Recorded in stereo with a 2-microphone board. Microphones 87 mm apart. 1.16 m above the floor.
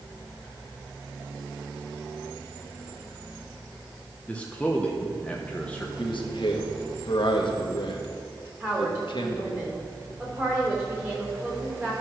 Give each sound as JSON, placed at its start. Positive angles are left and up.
{"t": 4.3, "sound": "a man speaking", "side_deg": 15, "distance_m": 0.7}
{"t": 6.0, "sound": "a man speaking", "side_deg": 70, "distance_m": 1.2}
{"t": 8.6, "sound": "a woman speaking", "side_deg": -25, "distance_m": 3.0}